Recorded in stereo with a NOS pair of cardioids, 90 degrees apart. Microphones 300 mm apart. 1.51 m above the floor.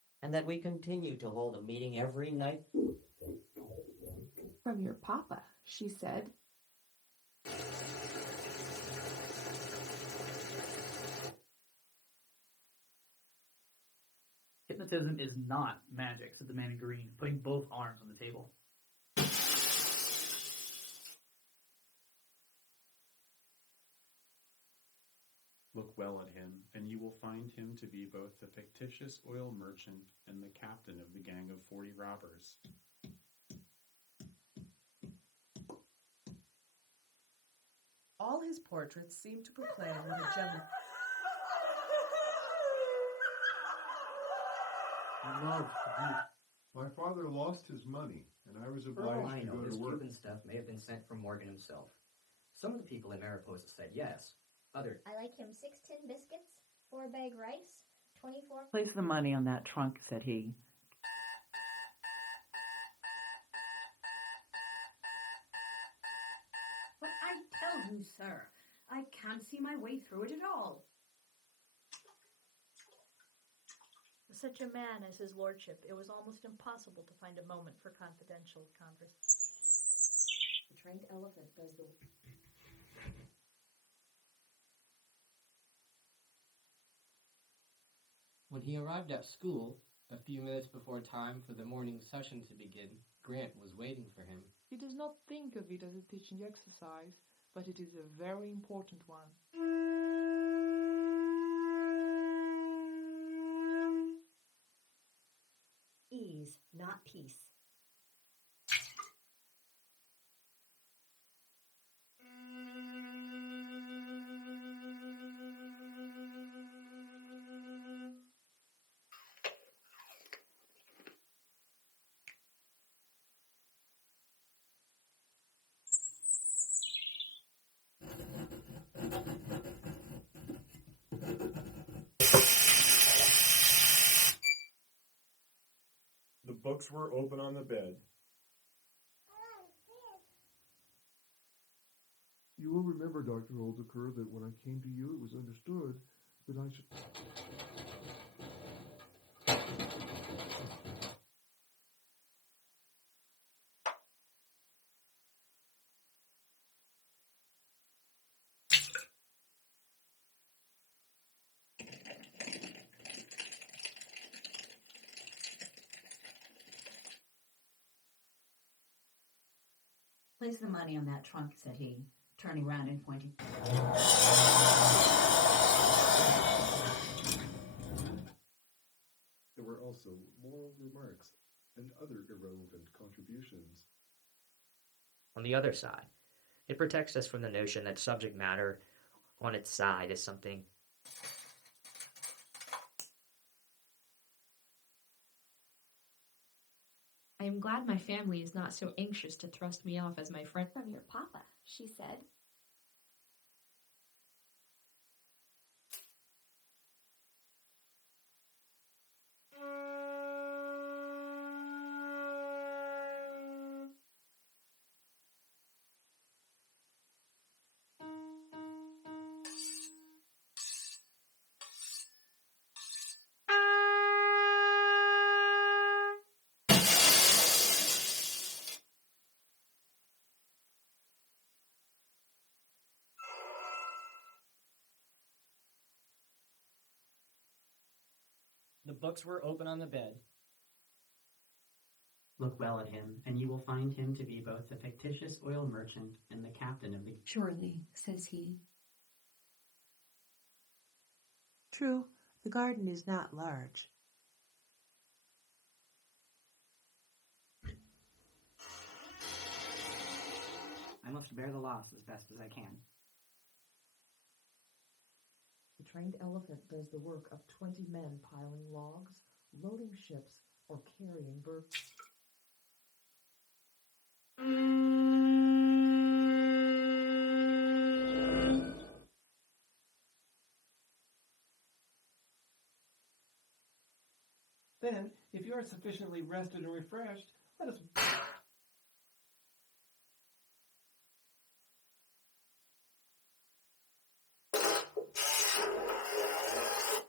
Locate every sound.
0.2 s a man speaking: 5° right, 1.2 m; by 2.6 s 25° left, 2.5 m
2.7 s scissors: 40° left, 1.6 m
4.7 s a woman speaking: 15° right, 0.6 m
7.5 s boiling: 50° left, 2 m
14.7 s a man speaking: 5° left, 1.0 m
19.2 s breaking glass: 45° left, 2.5 m
25.7 s a man speaking: 35° left, 1.0 m
32.6 s tapping: 40° left, 2 m
35.7 s a pop: 20° left, 1.8 m
38.2 s a woman speaking: 55° right, 0.8 m
39.6 s laughter: 10° left, 1.6 m
45.2 s a man speaking: 15° left, 1.2 m
46.7 s a man speaking: 60° left, 1.3 m
49.0 s a man speaking: 55° left, 1.8 m
55.0 s a woman speaking: 5° right, 1.4 m
58.7 s a woman speaking: 5° right, 0.6 m
61.0 s an alarm clock: 40° left, 2.5 m
67.0 s a woman speaking: 30° left, 1.7 m
71.9 s a splash: 45° left, 2 m
74.3 s a woman speaking: 45° right, 0.7 m
79.2 s a bird: 25° right, 0.9 m
80.7 s a woman speaking: 35° left, 2 m
82.0 s a crack: 50° left, 2.5 m
88.5 s a man speaking: 15° right, 1.2 m
94.7 s a woman speaking: 5° right, 0.6 m
99.5 s a flute: 30° left, 3 m
106.1 s a woman speaking: 25° right, 0.8 m
108.7 s a splash: 40° left, 3 m
112.2 s a violin: 45° left, 3 m
119.1 s chewing: 30° left, 0.8 m
122.3 s a finger snap: 30° right, 0.9 m
125.9 s a bird: 40° left, 2 m
128.0 s writing: 30° left, 1.4 m
132.2 s frying: 25° right, 0.9 m
134.4 s a violin: 55° left, 0.7 m
136.4 s a man speaking: 10° right, 1.2 m
139.3 s a child speaking: 45° left, 2 m
142.6 s a man speaking: 40° left, 0.5 m
146.9 s a rattle: 15° left, 1.6 m
153.8 s a clap: 25° left, 1.0 m
158.7 s a splash: 40° left, 1.0 m
161.8 s crushing: 55° left, 2.5 m
170.4 s a woman speaking: 50° left, 2.5 m
173.4 s a sliding door: 40° left, 0.6 m
179.6 s a man speaking: 45° left, 1.7 m
185.4 s a man speaking: 55° right, 0.6 m
191.1 s cutlery clinking: 35° left, 1.7 m
193.0 s a finger snap: 10° right, 0.6 m
197.4 s a woman speaking: 70° left, 0.9 m
200.8 s a woman speaking: 15° left, 1.1 m
205.9 s crushing: 65° left, 1.4 m
209.5 s a flute: 20° left, 2.5 m
218.0 s a piano: 20° left, 2.5 m
219.4 s cutlery clinking: 70° left, 1.7 m
223.5 s a trumpet: 55° left, 2.5 m
226.7 s breaking glass: 35° left, 3 m
233.2 s a squeak: 10° left, 1.6 m
238.8 s a man speaking: 60° right, 0.7 m
242.4 s a man speaking: 60° left, 2.5 m
247.3 s a woman speaking: 30° left, 1.2 m
251.7 s a woman speaking: 10° right, 0.6 m
257.6 s a squeak: 50° left, 2 m
261.0 s a man speaking: 5° right, 1.8 m
265.8 s a woman speaking: 45° left, 0.8 m
271.7 s a splash: straight ahead, 2 m
274.4 s a violin: 55° left, 1.1 m
277.9 s a whoosh: 15° left, 2.5 m
284.8 s a man speaking: 40° left, 1.3 m
287.9 s a gunshot: 30° left, 2 m
294.5 s a camera shutter: 60° left, 1.6 m